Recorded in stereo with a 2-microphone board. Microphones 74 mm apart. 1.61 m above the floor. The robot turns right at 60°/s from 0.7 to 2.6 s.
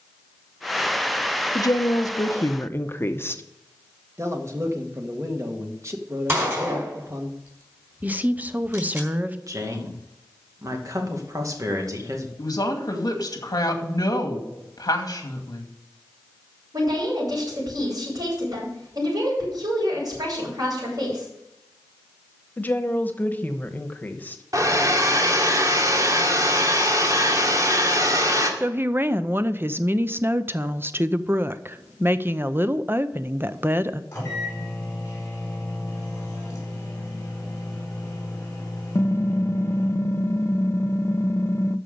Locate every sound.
1.6 s a woman speaking: 75° left, 0.8 m; by 3.4 s 140° left, 0.8 m
4.2 s a man speaking: 40° right (ahead or behind), 1.6 m
6.3 s a gunshot: 35° right (ahead or behind), 4 m
8.0 s a woman speaking: 25° right (ahead or behind), 0.8 m
9.5 s a woman speaking: 50° right (ahead or behind), 2 m
12.4 s a woman speaking: 60° left (ahead or behind), 2.5 m
16.7 s a woman speaking: 60° right (ahead or behind), 6 m
22.6 s a woman speaking: 25° left (ahead or behind), 1.2 m
24.5 s a hair dryer: 55° right (ahead or behind), 1.9 m
28.6 s a woman speaking: 30° right (ahead or behind), 0.6 m
34.1 s a microwave: 35° left (ahead or behind), 4.5 m
39.0 s typing on a keyboard: 35° left (ahead or behind), 0.6 m